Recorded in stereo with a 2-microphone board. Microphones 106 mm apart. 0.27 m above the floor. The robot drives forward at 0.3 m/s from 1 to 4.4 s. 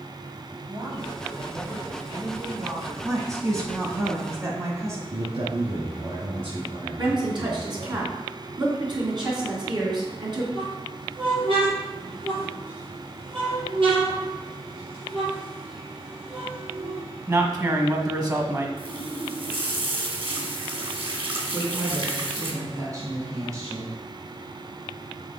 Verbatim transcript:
My excuse for not knowing is that my cousin... You looked at me, why I don't see why. Remsen touched his cap, looked between the chestnut's ears, and took... Not caring what the result might. Wait, mother, we can touch in the pants,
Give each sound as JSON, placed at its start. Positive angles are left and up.
{"t": 0.7, "sound": "a woman speaking", "side_deg": -45, "distance_m": 1.4}
{"t": 3.0, "sound": "a woman speaking", "side_deg": -35, "distance_m": 2.0}
{"t": 5.1, "sound": "a man speaking", "side_deg": -65, "distance_m": 3.5}
{"t": 7.0, "sound": "a woman speaking", "side_deg": -50, "distance_m": 2.5}
{"t": 10.6, "sound": "a squeak", "side_deg": -60, "distance_m": 3.5}
{"t": 17.3, "sound": "a man speaking", "side_deg": -35, "distance_m": 1.3}
{"t": 18.8, "sound": "a running tap", "side_deg": -60, "distance_m": 1.5}
{"t": 21.5, "sound": "a woman speaking", "side_deg": -30, "distance_m": 2.0}